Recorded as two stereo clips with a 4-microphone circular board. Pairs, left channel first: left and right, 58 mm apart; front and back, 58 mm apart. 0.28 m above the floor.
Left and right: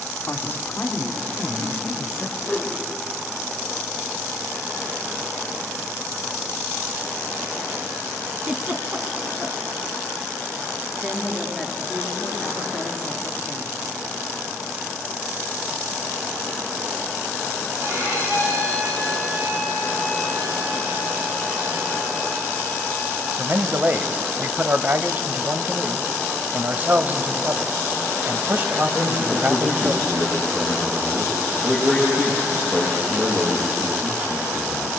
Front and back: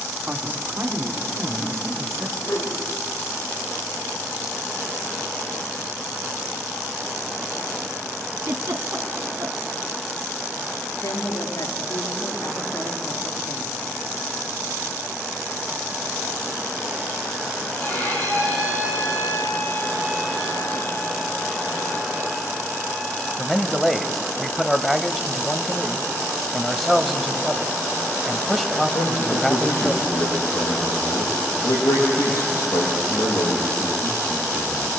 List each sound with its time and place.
0.2 s a man speaking: 130° left, 2 m; by 2.3 s 150° left, 4 m
2.4 s a whoosh: 20° left, 2.5 m
8.5 s a giggle: 155° right, 1.8 m
11.0 s a woman speaking: 15° right, 5 m
17.8 s a violin: 60° right, 8.5 m
23.4 s a man speaking: 90° right, 1.0 m
28.9 s a man speaking: 30° right, 7.5 m